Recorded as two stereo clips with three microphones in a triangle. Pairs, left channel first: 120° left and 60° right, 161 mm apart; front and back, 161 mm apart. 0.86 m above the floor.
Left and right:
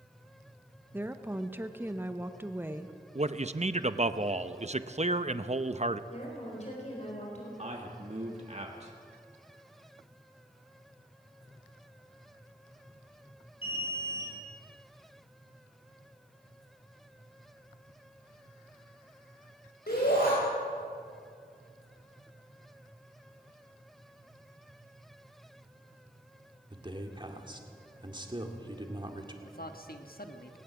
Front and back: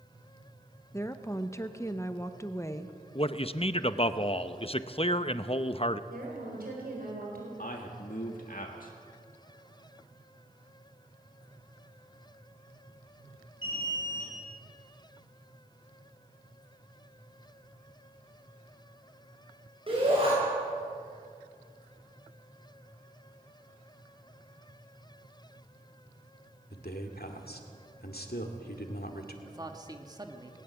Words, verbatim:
Thereupon Turkey and I walked away. What is needed above all is a clear and wholehearted... Thereupon Turkey and I walked away. I have moved out. The day passed, and still he did not return. The thought seemed suddenly to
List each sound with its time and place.
0.9 s a woman speaking: 15° right, 0.9 m
3.1 s a man speaking: 40° right, 0.7 m
6.1 s a woman speaking: 165° left, 4 m
7.6 s a man speaking: 20° right, 1.7 m
13.6 s an alarm: 175° left, 8 m
19.9 s a shout: 125° left, 5 m
26.7 s a man speaking: straight ahead, 2 m
29.4 s a man speaking: 115° left, 1.5 m